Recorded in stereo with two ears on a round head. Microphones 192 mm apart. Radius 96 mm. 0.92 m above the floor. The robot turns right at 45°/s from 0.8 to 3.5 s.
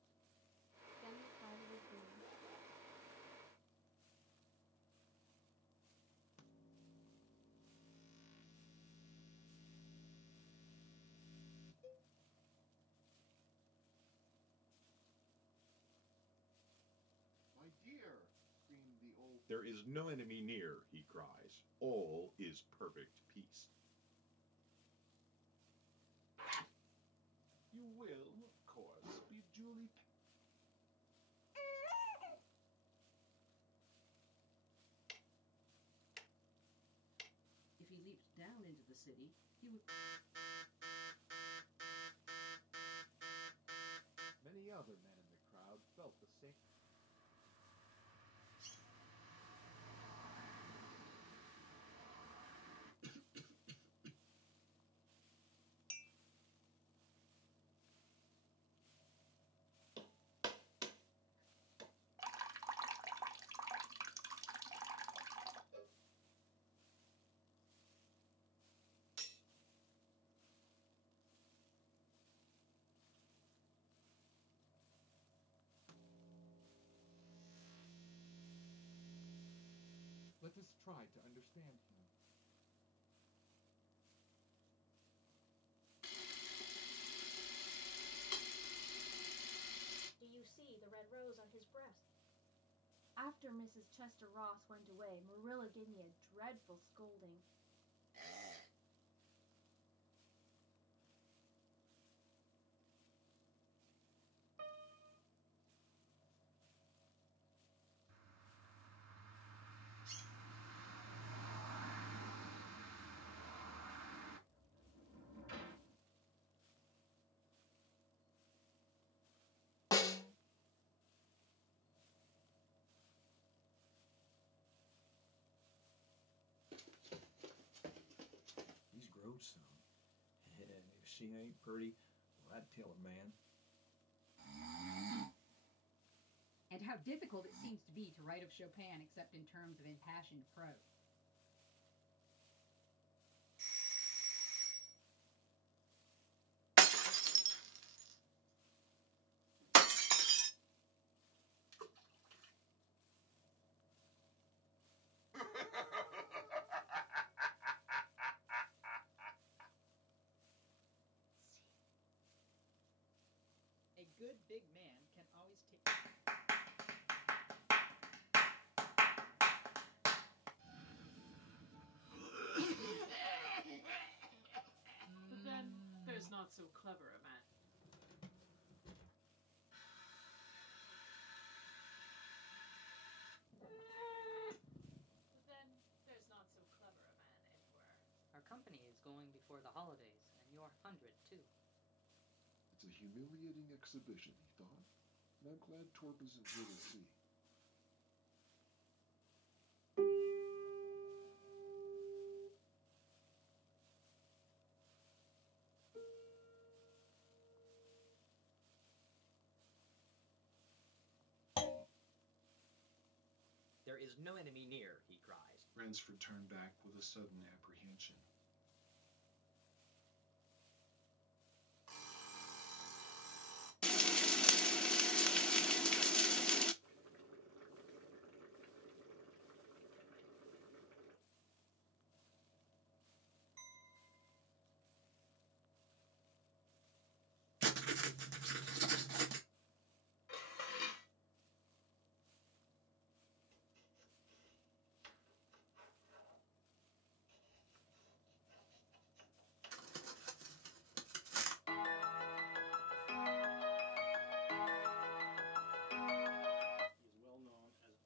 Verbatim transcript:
Can we start with you? My dear, screamed the old... There is no enemy near, he cries. All is perfect peace. You will, of course, be duly... If he leaped down into the city, he would... Many other men in the crowd felt the same... Let us try to understand him. Do you see the red rose on his breast? After Missus Chester Ross went away, Marilla gave me a dreadful scolding. He's growed some. And if she ain't pretty, well, I'd tell a man. And how difficult it seems to be to write of Chopin except in terms of impassioned prose. A good big man can always take... But then, there's not so clever a man. But then, there's not so clever a man anywhere. Our company is going before the holidays, and your hundred, too. It's a humiliating exhibition, he thought, and I'm glad Torp isn't here to see. There is no enemy near, he cries. Ransford turned back with a sudden apprehension.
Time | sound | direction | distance
1.0 | a woman speaking | 170° left | 1.9 m
6.4 | a microwave | 35° left (ahead or behind) | 0.9 m
11.8 | a cowbell | 10° left (ahead or behind) | 1.0 m
17.5 | a man speaking | 40° right (ahead or behind) | 1.6 m
19.5 | a man speaking | 35° right (ahead or behind) | 0.9 m
26.4 | a zipper | 60° right (ahead or behind) | 2.5 m
27.7 | a man speaking | 25° right (ahead or behind) | 1.2 m
29.0 | a whoosh | 30° right (ahead or behind) | 1.9 m
31.6 | a baby crying | 30° left (ahead or behind) | 0.5 m
35.1 | ticking | centre (ahead or behind) | 0.7 m
37.8 | a woman speaking | 45° left (ahead or behind) | 1.4 m
39.9 | an alarm | 55° right (ahead or behind) | 2.5 m
44.4 | a man speaking | 15° right (ahead or behind) | 0.6 m
46.6 | a bird | 35° right (ahead or behind) | 2.5 m
53.0 | a cough | 60° right (ahead or behind) | 2 m
55.9 | a clink | 5° left (ahead or behind) | 0.6 m
60.0 | hammering | 20° right (ahead or behind) | 0.8 m
62.2 | dripping | 15° right (ahead or behind) | 0.5 m
65.7 | a cowbell | 70° right (ahead or behind) | 2.5 m
69.2 | cutlery clinking | 80° right | 1.3 m
75.9 | a microwave | 40° right (ahead or behind) | 2.5 m
80.4 | a man speaking | 30° left (ahead or behind) | 0.8 m
86.0 | a camera shutter | 45° left (ahead or behind) | 1.2 m
90.2 | a woman speaking | 20° left (ahead or behind) | 1.2 m
93.2 | a woman speaking | 20° right (ahead or behind) | 0.8 m
98.1 | a squeak | 35° right (ahead or behind) | 1.7 m
104.6 | a piano | 85° right | 1.2 m
108.1 | a bird | 75° right (ahead or behind) | 1.7 m
114.5 | a sliding door | 50° right (ahead or behind) | 2.5 m
119.9 | a snare drum | 15° left (ahead or behind) | 0.5 m
126.7 | running footsteps | 25° right (ahead or behind) | 0.9 m
128.9 | a man speaking | 30° left (ahead or behind) | 0.7 m
134.4 | snoring | 55° right (ahead or behind) | 1.1 m
136.7 | a woman speaking | 60° left (ahead or behind) | 0.8 m
143.6 | a doorbell | 60° right (ahead or behind) | 2.5 m
146.8 | breaking glass | 60° right (ahead or behind) | 0.6 m
151.7 | a splash | 75° right (ahead or behind) | 2 m
155.3 | laughter | centre (ahead or behind) | 1.0 m
161.4 | whispering | 50° right (ahead or behind) | 1.9 m
164.0 | a woman speaking | 40° right (ahead or behind) | 1.5 m
165.9 | a clap | 10° right (ahead or behind) | 0.7 m
170.6 | a cough | 70° right (ahead or behind) | 1.5 m
175.3 | a woman speaking | 55° right (ahead or behind) | 1.9 m
177.5 | a cupboard door | 25° left (ahead or behind) | 1.2 m
179.7 | crushing | 35° left (ahead or behind) | 1.3 m
183.5 | a cat meowing | 25° left (ahead or behind) | 0.5 m
185.3 | a woman speaking | 45° right (ahead or behind) | 2.5 m
188.3 | a man speaking | 5° right (ahead or behind) | 0.9 m
192.7 | a man speaking | 5° right (ahead or behind) | 1.2 m
196.4 | tearing paper | 15° right (ahead or behind) | 1.0 m
200.0 | a piano | 40° right (ahead or behind) | 0.9 m
205.9 | a piano | 40° right (ahead or behind) | 1.3 m
211.6 | a clunk | 25° left (ahead or behind) | 0.7 m
213.9 | a man speaking | 60° right (ahead or behind) | 1.0 m
215.8 | a man speaking | 55° right (ahead or behind) | 2.0 m
221.9 | an alarm clock | 70° right (ahead or behind) | 1.6 m
223.8 | frying | 5° left (ahead or behind) | 0.5 m
226.8 | boiling | 80° right | 1.6 m
233.6 | a clink | 65° right (ahead or behind) | 3 m
237.6 | writing | 55° right (ahead or behind) | 0.9 m
240.3 | dishes clattering | 45° left (ahead or behind) | 0.7 m
243.5 | chopping | 50° right (ahead or behind) | 3 m
249.7 | crumpling | 65° right (ahead or behind) | 1.2 m
251.7 | a piano | 25° left (ahead or behind) | 0.7 m
257.0 | a man speaking | 40° right (ahead or behind) | 3 m